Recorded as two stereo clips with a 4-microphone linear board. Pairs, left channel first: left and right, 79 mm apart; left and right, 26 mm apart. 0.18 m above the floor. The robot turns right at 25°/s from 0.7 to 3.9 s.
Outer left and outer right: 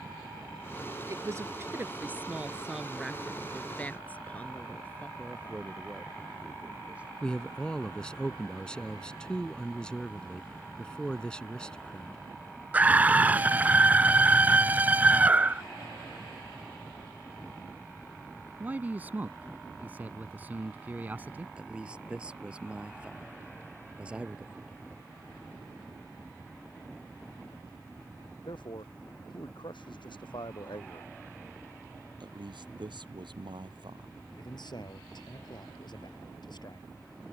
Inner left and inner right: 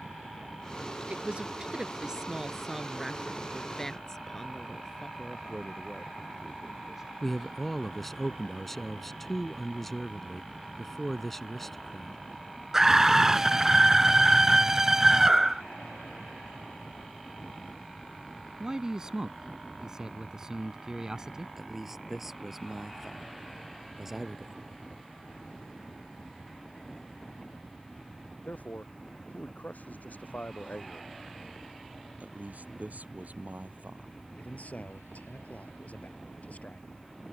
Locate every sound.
1.1 s a woman speaking: 50° right; by 5.1 s 20° left
5.2 s a man speaking: 15° right (ahead or behind)
7.2 s a man speaking: 10° left (ahead or behind)
12.7 s a scream: 20° right (ahead or behind)
18.6 s a man speaking: 20° right (ahead or behind)
21.6 s a man speaking: 15° right (ahead or behind)
28.5 s a man speaking: 80° left
32.2 s a man speaking: 75° right (ahead or behind)
34.3 s a man speaking: 65° left (ahead or behind)